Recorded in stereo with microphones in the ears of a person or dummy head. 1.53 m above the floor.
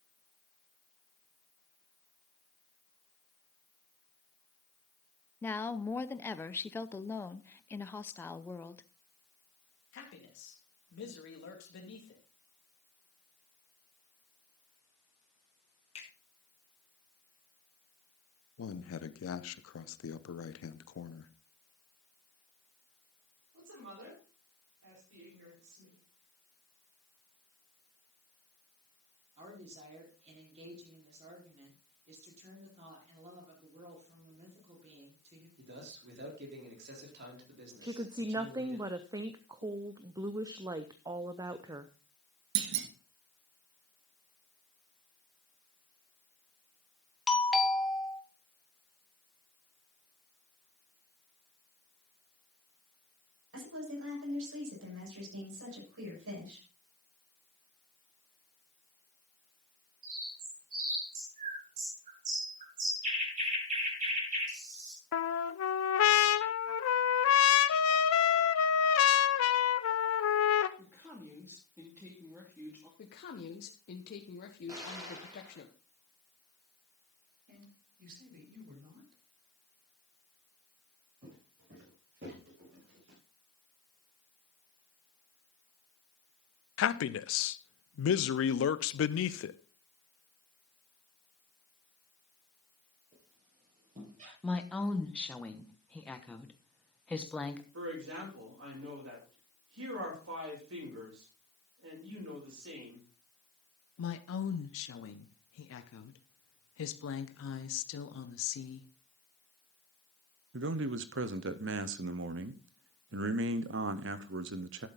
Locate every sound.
5.4 s a woman speaking: 10° left (ahead or behind), 0.6 m
9.9 s a man speaking: 70° left (ahead or behind), 2.5 m
15.9 s a finger snap: 40° left (ahead or behind), 3 m
18.6 s a man speaking: 80° left, 1.0 m
23.5 s a woman speaking: 85° right, 6 m
29.4 s a woman speaking: 40° right (ahead or behind), 5 m
35.6 s a man speaking: 70° right (ahead or behind), 4 m
37.8 s a woman speaking: 15° right (ahead or behind), 0.5 m
42.5 s a clunk: 65° right (ahead or behind), 1.2 m
47.3 s a doorbell: 5° left (ahead or behind), 1.1 m
53.5 s a woman speaking: 85° right, 6 m
60.0 s a bird: 40° right (ahead or behind), 3 m
65.1 s a trumpet: 85° left, 0.7 m
70.8 s a man speaking: 20° right (ahead or behind), 2.5 m
73.0 s a man speaking: 50° left (ahead or behind), 1.2 m
74.7 s an explosion: 25° right (ahead or behind), 4 m
77.5 s a woman speaking: 60° right (ahead or behind), 4 m
81.2 s footsteps: 60° right (ahead or behind), 6.5 m; by 83.2 s 65° right (ahead or behind), 5 m
86.8 s a man speaking: 75° left (ahead or behind), 0.7 m
93.1 s a squeak: 45° right (ahead or behind), 6 m
94.4 s a woman speaking: 10° left (ahead or behind), 1.1 m
97.7 s a man speaking: 85° right, 7 m
104.0 s a woman speaking: 75° left (ahead or behind), 1.0 m
110.5 s a man speaking: 60° right (ahead or behind), 0.8 m